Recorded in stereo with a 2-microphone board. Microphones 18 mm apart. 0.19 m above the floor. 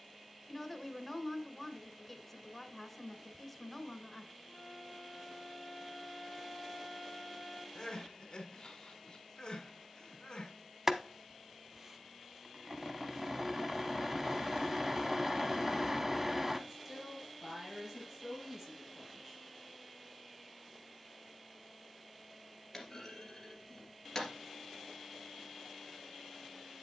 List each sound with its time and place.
0.5 s a woman speaking: 5° left (ahead or behind), 1.0 m
4.5 s a flute: 20° left (ahead or behind), 1.6 m
7.8 s crying: 40° left (ahead or behind), 1.6 m
10.9 s boiling: 20° right (ahead or behind), 0.7 m
16.7 s a woman speaking: 25° right (ahead or behind), 3 m
22.7 s a clunk: 15° left (ahead or behind), 2.5 m